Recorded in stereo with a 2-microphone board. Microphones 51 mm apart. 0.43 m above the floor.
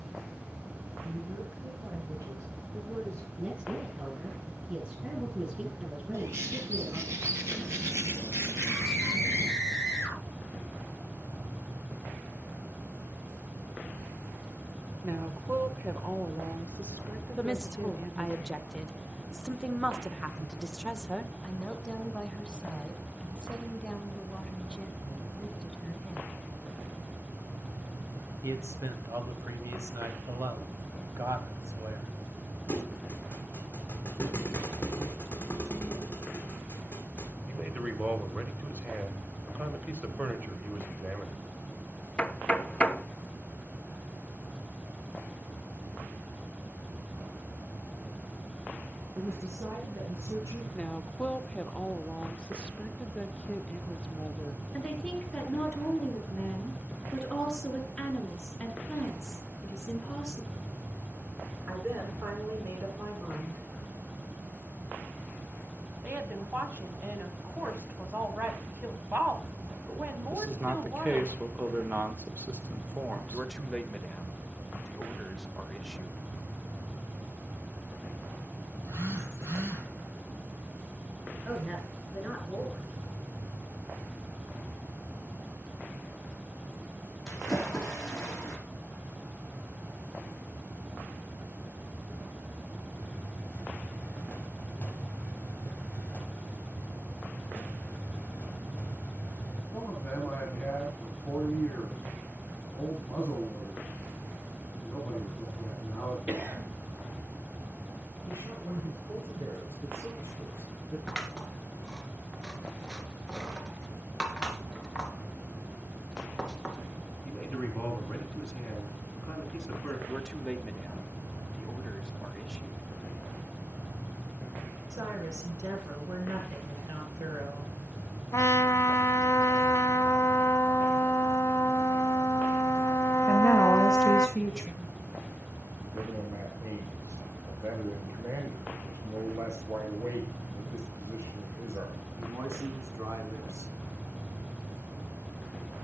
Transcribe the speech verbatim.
Next minute, however, he had scrambled to his feet and was running swiftly along. Now, Quilp had all along suspected. But Missus Holt, I objected. Something must have happened to distress her. I knelt down by her side and, setting down the water gently, lifted her head. He had spent all the previous night alone, God knows where. He laid the revolver ready to his hand and found a piece of furniture he was examining. It was decided that in searching. Now, Quilp had all along suspected that Kit and his mother. And I think that not only with man, but also with animals and plants, it is impossible. I then finally made up my mind. They had been watching, and of course it was all right to kill Ball. But when more this is not the water, case with other non-subsistent forms. You are too late, madame. The orders are issued. Oh no, they're not war. Some of them I had had for four years. Old muzzle words. Nobody was looking at now. You shot one who bolted there with silver sticks. He laid the revolver ready to his hand and found a piece of fur. You are too late, madame. The orders are issued. Cyrus and Deborah were nothing without Thorough. And now as to his future. General Matt Hayes, a veteran commander, was no less wide awake in the disposition of his army. He moistened his dry lips.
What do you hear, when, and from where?
1.0 s a woman speaking: 80° right, 5 m; by 3.3 s 70° right (ahead or behind), 6 m
3.4 s a woman speaking: 25° right (ahead or behind), 9 m
6.1 s a bird: 60° right (ahead or behind), 3.5 m
8.6 s a scream: centre (ahead or behind), 5.5 m
15.0 s a woman speaking: 40° right (ahead or behind), 1.5 m
17.4 s a woman speaking: 10° right (ahead or behind), 1.2 m
21.4 s a woman speaking: 15° left (ahead or behind), 1.4 m
28.4 s a man speaking: 60° right (ahead or behind), 1.9 m
32.7 s a thud: 35° left (ahead or behind), 2 m
37.5 s a man speaking: 25° right (ahead or behind), 2.5 m
42.2 s knocking: 20° left (ahead or behind), 0.8 m
49.1 s a woman speaking: 70° right (ahead or behind), 5 m
50.7 s a woman speaking: 20° left (ahead or behind), 0.9 m
54.7 s a woman speaking: 10° left (ahead or behind), 6 m
61.7 s a woman speaking: 40° right (ahead or behind), 6 m
66.0 s a woman speaking: 30° right (ahead or behind), 2.5 m
70.3 s a man speaking: 35° right (ahead or behind), 1.5 m
73.3 s a man speaking: 5° left (ahead or behind), 1.5 m
78.8 s a phone buzzing: 70° right (ahead or behind), 3.5 m
81.5 s a woman speaking: 20° right (ahead or behind), 5.5 m
87.3 s a splash: 10° left (ahead or behind), 6.5 m
93.0 s a hiss: 30° left (ahead or behind), 7 m
99.7 s a man speaking: 25° left (ahead or behind), 7.5 m
106.3 s a cough: 35° right (ahead or behind), 2.5 m
108.3 s a man speaking: 55° right (ahead or behind), 4.5 m
111.1 s scissors: 5° right (ahead or behind), 2 m
117.2 s a man speaking: 10° left (ahead or behind), 4 m
120.1 s a man speaking: centre (ahead or behind), 1.2 m
124.9 s a woman speaking: 70° right (ahead or behind), 7.5 m
128.3 s a trumpet: 75° left (ahead or behind), 0.6 m
133.3 s a woman speaking: 10° left (ahead or behind), 1.9 m
135.9 s a man speaking: 60° right (ahead or behind), 2.5 m
142.2 s a man speaking: 70° right (ahead or behind), 4 m